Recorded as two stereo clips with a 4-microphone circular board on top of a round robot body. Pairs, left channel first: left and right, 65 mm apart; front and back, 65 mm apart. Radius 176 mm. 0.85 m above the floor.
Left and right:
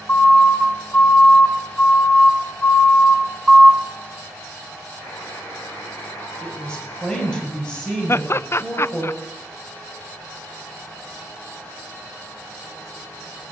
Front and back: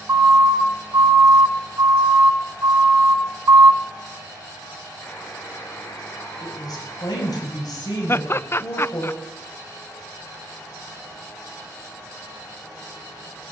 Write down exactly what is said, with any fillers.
It was claimed to be seen that the four-foot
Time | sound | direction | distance
0.1 | a siren | 135° left | 3.5 m
5.0 | a buzzer | 50° left | 7.5 m
6.4 | a woman speaking | 10° left | 8 m
8.1 | laughter | 45° left | 0.6 m